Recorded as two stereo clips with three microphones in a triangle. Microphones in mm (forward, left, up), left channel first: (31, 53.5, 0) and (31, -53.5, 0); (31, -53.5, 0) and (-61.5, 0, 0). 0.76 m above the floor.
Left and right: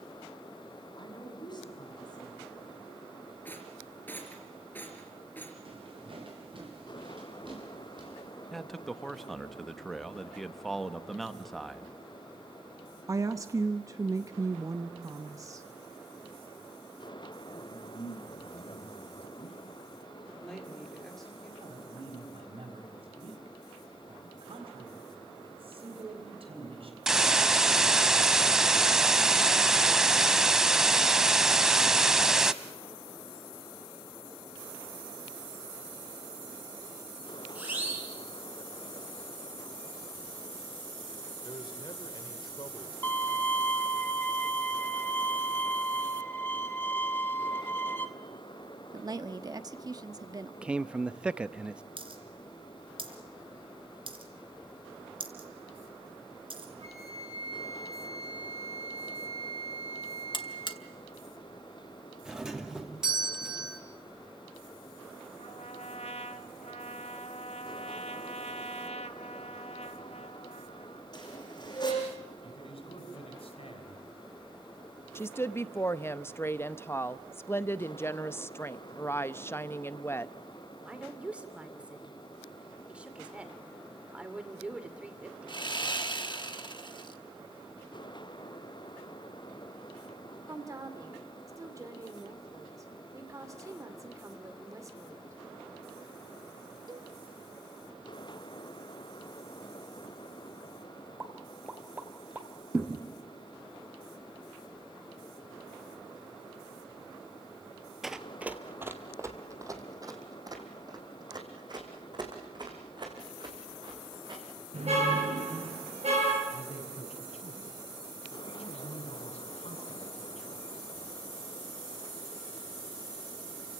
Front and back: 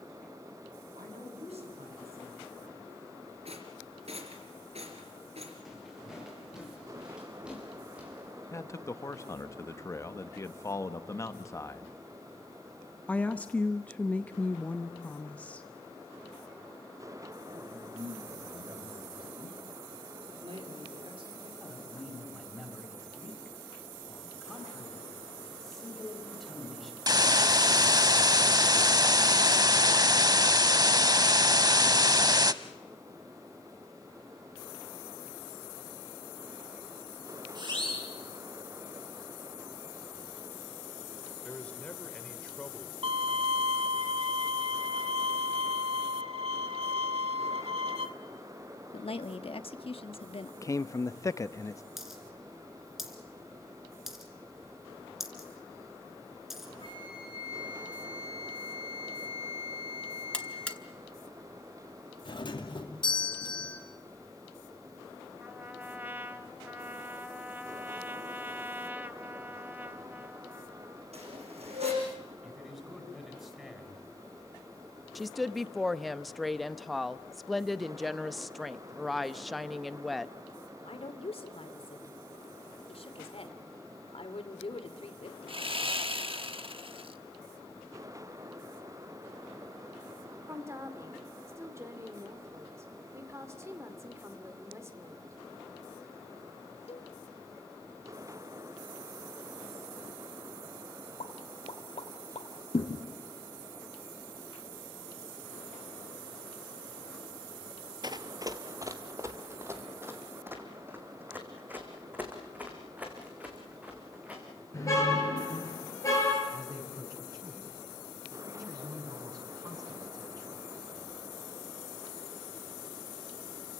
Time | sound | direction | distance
0.9 | a woman speaking | 135° left | 6.5 m
3.5 | a rattle | 160° left | 3.5 m
5.7 | footsteps | 125° right | 6 m
8.5 | a man speaking | straight ahead | 1.1 m
13.1 | a woman speaking | 95° right | 0.8 m
17.5 | a man speaking | 115° left | 4.5 m
20.3 | a woman speaking | 175° left | 2 m
21.6 | a man speaking | 120° right | 4 m
27.1 | a hiss | 175° right | 0.8 m
37.5 | a siren | 165° right | 9.5 m
41.4 | a man speaking | 45° left | 2.5 m
43.0 | a violin | 155° left | 1.5 m
48.9 | a woman speaking | 40° right | 1.1 m
50.6 | a man speaking | 20° right | 0.5 m
52.0 | a dropped coin | 125° right | 2.5 m
56.8 | a flute | 70° right | 6 m
60.3 | a buzzer | 45° left | 1.5 m
62.2 | a doorbell | 10° right | 2.5 m
65.4 | a trumpet | 80° left | 1.1 m
71.1 | a squeak | 140° left | 8.5 m
72.4 | a man speaking | 65° left | 5 m
75.2 | a woman speaking | 60° left | 0.7 m
80.8 | a woman speaking | 10° right | 2.5 m
85.5 | sawing | 130° left | 1.2 m
90.5 | a woman speaking | 150° right | 2.5 m
96.9 | a cowbell | 45° right | 1.7 m
101.2 | a pop | 20° right | 2.0 m
102.7 | a thud | 15° right | 1.6 m
108.0 | running footsteps | straight behind | 1.1 m
114.7 | a car horn | 90° right | 7.5 m
116.5 | a man speaking | 95° left | 7 m